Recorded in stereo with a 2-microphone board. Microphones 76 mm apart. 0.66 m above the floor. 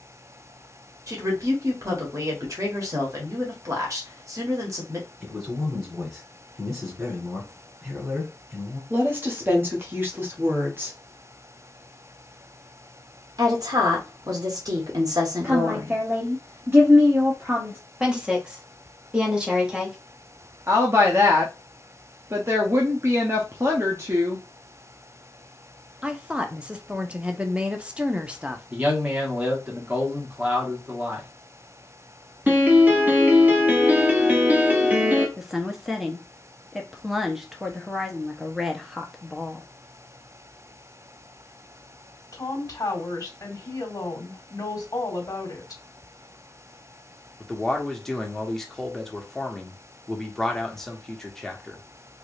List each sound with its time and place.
1.1 s a woman speaking: 45° right (ahead or behind), 1.6 m
5.2 s a man speaking: 5° right (ahead or behind), 1.8 m
8.9 s a woman speaking: 30° right (ahead or behind), 1.2 m
13.4 s a woman speaking: 55° right (ahead or behind), 1.4 m
15.4 s a woman speaking: 30° right (ahead or behind), 0.9 m
18.0 s a woman speaking: 10° right (ahead or behind), 1.1 m
20.7 s a woman speaking: 35° right (ahead or behind), 0.7 m
26.0 s a woman speaking: 15° right (ahead or behind), 0.8 m
28.7 s a man speaking: 20° right (ahead or behind), 1.6 m
32.5 s a piano: 20° right (ahead or behind), 1.1 m
35.4 s a woman speaking: 5° right (ahead or behind), 0.8 m
42.3 s a woman speaking: 55° left (ahead or behind), 1.8 m
47.4 s a man speaking: 5° left (ahead or behind), 1.1 m